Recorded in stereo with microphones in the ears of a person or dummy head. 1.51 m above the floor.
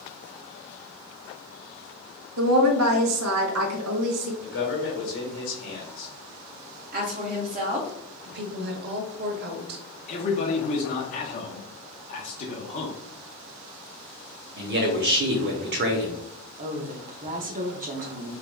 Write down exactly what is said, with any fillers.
The woman by his side, I could only see... The government was in his hands. As for himself, the people had all poured out. Everybody who is not at home has to go home. And yet it was she who had betrayed him. Oh, the placid old gentleman.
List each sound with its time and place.
2.4 s a woman speaking: 80° right, 1.1 m
4.4 s a man speaking: 70° left (ahead or behind), 1.8 m
6.9 s a woman speaking: 45° right (ahead or behind), 0.8 m
8.2 s a woman speaking: 55° right (ahead or behind), 1.0 m
10.1 s a man speaking: 35° left (ahead or behind), 0.7 m
14.6 s a man speaking: 45° right (ahead or behind), 0.9 m
16.6 s a woman speaking: 35° right (ahead or behind), 0.6 m